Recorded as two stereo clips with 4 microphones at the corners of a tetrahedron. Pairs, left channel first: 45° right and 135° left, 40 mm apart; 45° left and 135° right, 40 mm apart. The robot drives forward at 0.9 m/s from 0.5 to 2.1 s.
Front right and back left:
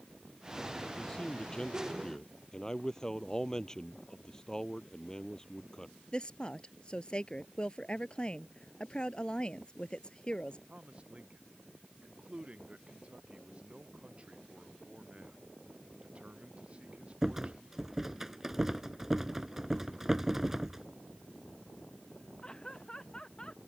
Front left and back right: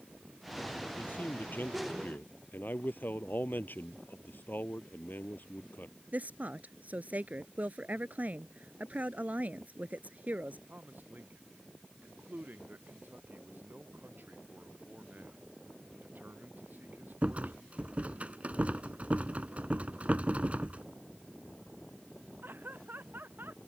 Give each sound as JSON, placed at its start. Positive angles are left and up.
{"t": 1.0, "sound": "a man speaking", "azimuth_deg": 20}
{"t": 6.1, "sound": "a woman speaking", "azimuth_deg": -100}
{"t": 10.7, "sound": "a man speaking", "azimuth_deg": -170}
{"t": 17.2, "sound": "a rattle", "azimuth_deg": -155}
{"t": 22.4, "sound": "laughter", "azimuth_deg": -110}